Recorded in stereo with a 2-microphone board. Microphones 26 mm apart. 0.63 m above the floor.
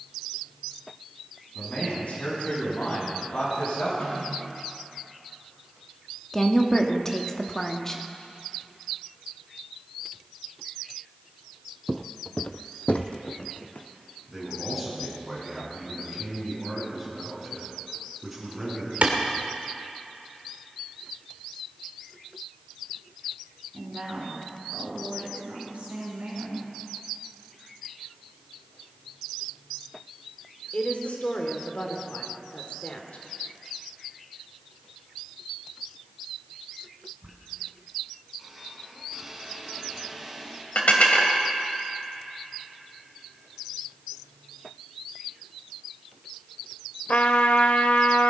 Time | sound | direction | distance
1.6 | a man speaking | 60° left (ahead or behind) | 5.5 m
4.0 | a snare drum | 60° left (ahead or behind) | 7 m
6.3 | a woman speaking | 20° left (ahead or behind) | 1.3 m
11.9 | footsteps | 5° right (ahead or behind) | 0.8 m
14.3 | a man speaking | centre (ahead or behind) | 6.5 m
19.0 | a clap | 60° right (ahead or behind) | 2.0 m
23.7 | a woman speaking | 55° right (ahead or behind) | 6.5 m
30.7 | a woman speaking | 60° left (ahead or behind) | 2 m
37.2 | a squeak | 10° right (ahead or behind) | 2.0 m
40.8 | dishes clattering | 55° left (ahead or behind) | 2 m
47.1 | a trumpet | 70° left (ahead or behind) | 0.8 m